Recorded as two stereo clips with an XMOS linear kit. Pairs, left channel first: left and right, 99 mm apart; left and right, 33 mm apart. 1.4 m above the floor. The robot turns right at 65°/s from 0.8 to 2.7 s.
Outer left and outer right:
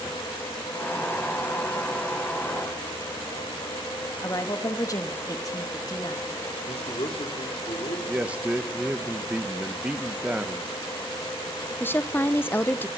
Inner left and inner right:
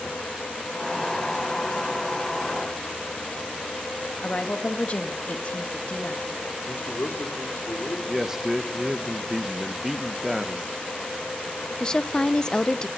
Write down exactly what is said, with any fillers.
Arrival from Virginia, eighteen fifty-nine. Yes, Dick, we have been beaten and beaten badly. We shall find these elder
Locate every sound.
4.2 s a woman speaking: 35° left (ahead or behind), 2 m
6.6 s a man speaking: 85° left, 4.5 m
8.1 s a man speaking: 15° right (ahead or behind), 1.8 m
11.8 s a woman speaking: 20° left (ahead or behind), 0.8 m